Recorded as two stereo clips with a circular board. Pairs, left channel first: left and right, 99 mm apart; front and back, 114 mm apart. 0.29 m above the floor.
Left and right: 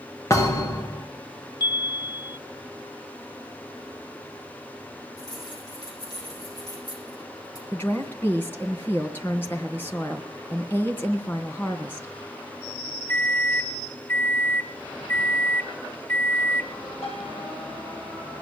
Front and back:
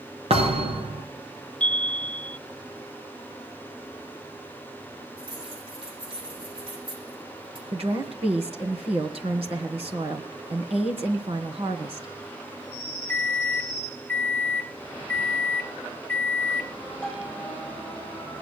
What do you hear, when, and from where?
0.3 s a thud: 150° left, 3.5 m
1.6 s a chime: 75° left, 0.5 m
5.2 s keys jangling: 135° left, 9 m
7.7 s a woman speaking: 155° left, 2.5 m
13.1 s a microwave: 55° left, 1.0 m
17.0 s a piano: 110° left, 9 m